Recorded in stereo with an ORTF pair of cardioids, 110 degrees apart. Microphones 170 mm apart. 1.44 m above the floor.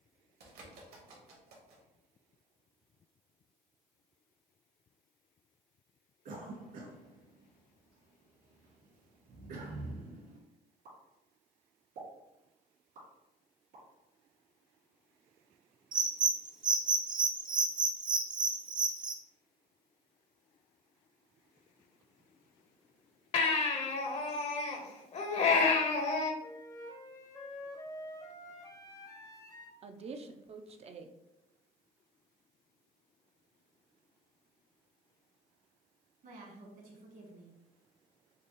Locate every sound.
0.4 s a bird: 70° right, 1.6 m
6.2 s a cough: 65° right, 1.9 m
10.8 s a pop: 65° right, 2 m
15.9 s a bird: 25° right, 0.5 m
23.3 s a baby crying: 40° left, 0.8 m
26.4 s a flute: 20° left, 0.7 m
29.8 s a woman speaking: 40° right, 0.5 m
36.2 s a woman speaking: 55° right, 1.4 m